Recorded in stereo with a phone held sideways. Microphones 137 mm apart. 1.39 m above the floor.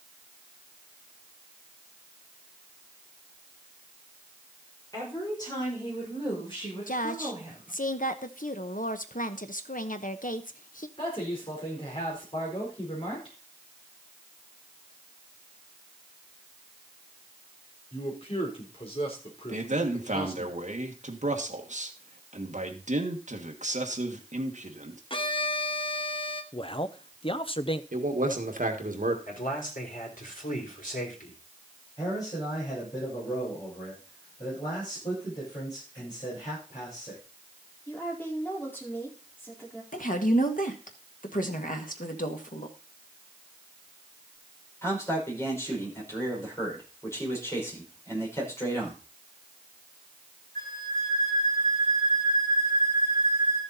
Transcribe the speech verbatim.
Every time he would move, she would Judge, follow him. Seeing that the feudal lords planned to screen at their gates, he... That's a useful thing to have, Spargo, he remarked. You appear to possess the privilege. They then found their way to Brussels, and by dint of excessive impudence... Well, the officer didn't... It won't lessen the fact of his murder. At last they had to flee for safety. Harris and I had a bit of a row over it, but at last split the difference and said half past six. You are being noble to me, said the girl. And how do you know that? The prisoner asked with a doleful look. Comstock began shooting at the rear of the herd, which he was chasing, and they kept straight on.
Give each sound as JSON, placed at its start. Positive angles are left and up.
{"t": 4.9, "sound": "a woman speaking", "side_deg": 25, "distance_m": 6.5}
{"t": 6.9, "sound": "a woman speaking", "side_deg": 75, "distance_m": 1.0}
{"t": 11.0, "sound": "a man speaking", "side_deg": 40, "distance_m": 4.5}
{"t": 17.9, "sound": "a man speaking", "side_deg": 45, "distance_m": 3.5}
{"t": 19.5, "sound": "a man speaking", "side_deg": -60, "distance_m": 1.6}
{"t": 25.1, "sound": "a violin", "side_deg": 40, "distance_m": 1.0}
{"t": 26.5, "sound": "a man speaking", "side_deg": 40, "distance_m": 0.7}
{"t": 27.9, "sound": "a man speaking", "side_deg": -75, "distance_m": 1.7}
{"t": 29.3, "sound": "a man speaking", "side_deg": 80, "distance_m": 3.5}
{"t": 32.0, "sound": "a man speaking", "side_deg": 30, "distance_m": 9.5}
{"t": 37.9, "sound": "a woman speaking", "side_deg": 15, "distance_m": 4.5}
{"t": 39.9, "sound": "a woman speaking", "side_deg": 75, "distance_m": 1.6}
{"t": 44.8, "sound": "a man speaking", "side_deg": 20, "distance_m": 5.5}
{"t": 50.5, "sound": "a flute", "side_deg": 25, "distance_m": 7.0}